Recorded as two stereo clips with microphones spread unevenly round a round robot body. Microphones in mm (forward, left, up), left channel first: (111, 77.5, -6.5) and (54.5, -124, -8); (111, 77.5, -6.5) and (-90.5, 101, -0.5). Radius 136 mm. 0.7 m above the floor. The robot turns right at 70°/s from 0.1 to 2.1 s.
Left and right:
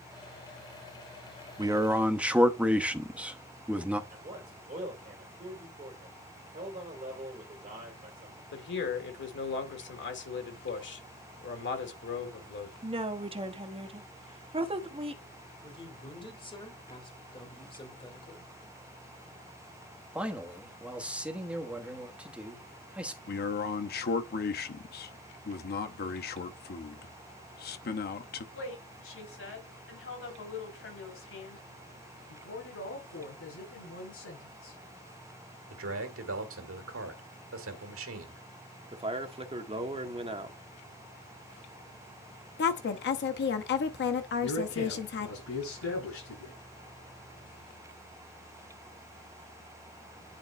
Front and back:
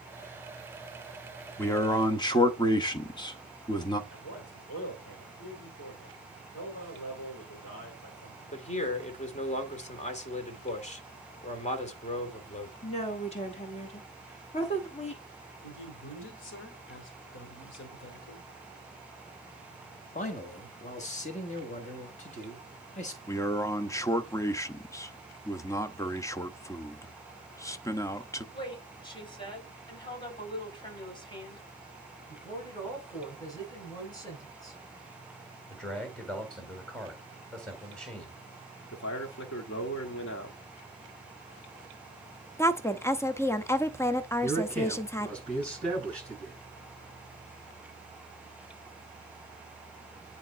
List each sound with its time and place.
1.6 s a man speaking: 70° right, 0.7 m; by 4.0 s 30° right, 0.7 m
4.1 s a man speaking: 55° right, 2.5 m
8.5 s a man speaking: 45° left, 2.0 m
12.8 s a woman speaking: 55° right, 1.2 m
15.6 s a man speaking: 10° left, 3 m
20.1 s a man speaking: 25° right, 1.3 m
23.3 s a man speaking: 60° left, 0.8 m
28.5 s a woman speaking: 60° left, 4 m
32.3 s a woman speaking: 65° left, 7.5 m
35.7 s a man speaking: 95° right, 1.7 m
38.9 s a man speaking: 45° right, 1.2 m
42.6 s a woman speaking: 65° left, 0.6 m
44.4 s a man speaking: 75° left, 7 m